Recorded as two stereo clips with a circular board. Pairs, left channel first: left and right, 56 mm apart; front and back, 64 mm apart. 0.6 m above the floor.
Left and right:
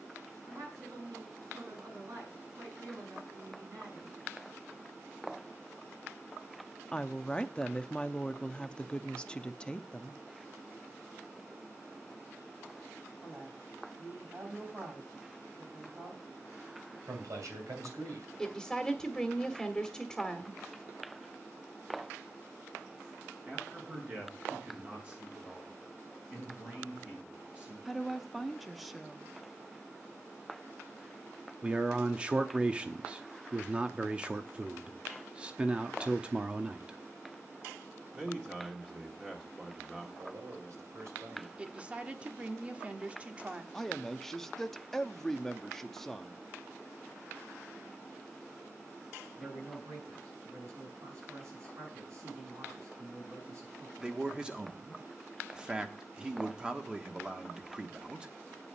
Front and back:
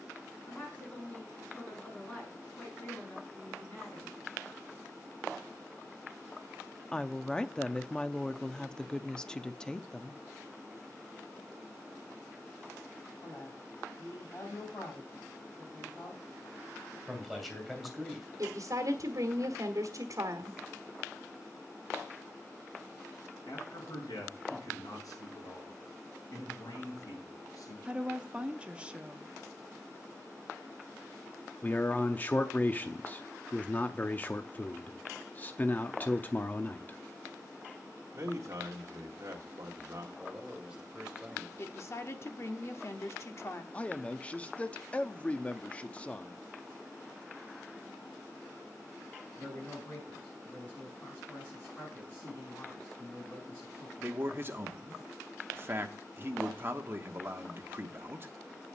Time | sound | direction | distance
0.5 | a woman speaking | 65° right | 6 m
6.9 | a woman speaking | 55° left | 0.6 m
13.2 | a man speaking | 40° right | 4.5 m
17.1 | a man speaking | 90° right | 3 m
18.4 | a woman speaking | straight behind | 1.4 m
23.5 | a man speaking | 25° right | 6.5 m
27.9 | a woman speaking | 175° right | 0.6 m
31.6 | a man speaking | 35° right | 0.7 m
38.1 | a man speaking | 150° right | 1.5 m
40.2 | a man speaking | 105° right | 2.5 m
41.6 | a woman speaking | 25° right | 1.2 m
43.7 | a man speaking | 20° left | 0.6 m
49.4 | a man speaking | 65° right | 6.5 m
54.0 | a man speaking | 155° right | 1.1 m